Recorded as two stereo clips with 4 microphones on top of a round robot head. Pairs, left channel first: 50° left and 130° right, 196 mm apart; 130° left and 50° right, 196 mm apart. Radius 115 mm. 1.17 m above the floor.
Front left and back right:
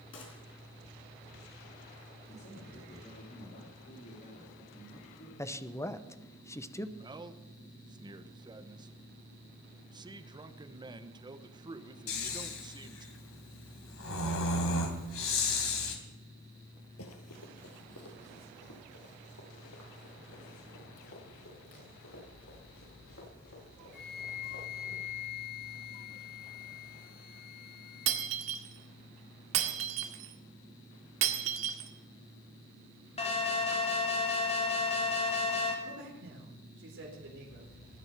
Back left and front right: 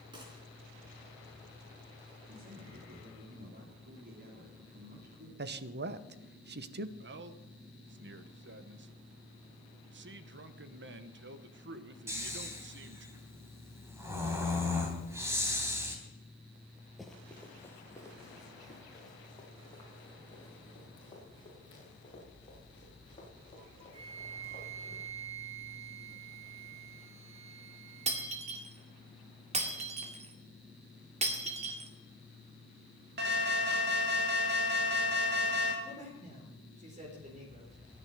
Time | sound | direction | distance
0.1 | a gunshot | 20° left | 4 m
2.3 | a man speaking | 5° right | 3.5 m
5.4 | a man speaking | 25° right | 1.0 m
7.0 | a man speaking | 65° right | 1.2 m
12.1 | snoring | 30° left | 3 m
17.0 | running footsteps | 40° left | 1.8 m
23.9 | a flute | 10° left | 0.8 m
28.1 | breaking glass | 105° right | 2 m
33.2 | an alarm | 10° right | 3 m
35.9 | a man speaking | 105° right | 4.5 m